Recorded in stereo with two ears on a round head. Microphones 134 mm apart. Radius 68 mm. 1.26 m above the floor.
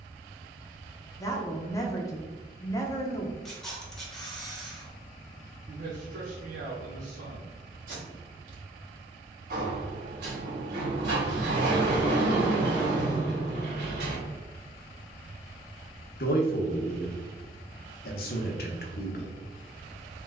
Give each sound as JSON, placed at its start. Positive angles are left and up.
{"t": 1.2, "sound": "a woman speaking", "side_deg": 20, "distance_m": 0.6}
{"t": 3.5, "sound": "a camera shutter", "side_deg": 5, "distance_m": 0.8}
{"t": 5.7, "sound": "a man speaking", "side_deg": -65, "distance_m": 0.8}
{"t": 7.9, "sound": "tape being pulled", "side_deg": -60, "distance_m": 1.4}
{"t": 9.5, "sound": "a sliding door", "side_deg": -65, "distance_m": 1.6}
{"t": 16.2, "sound": "a man speaking", "side_deg": 75, "distance_m": 0.7}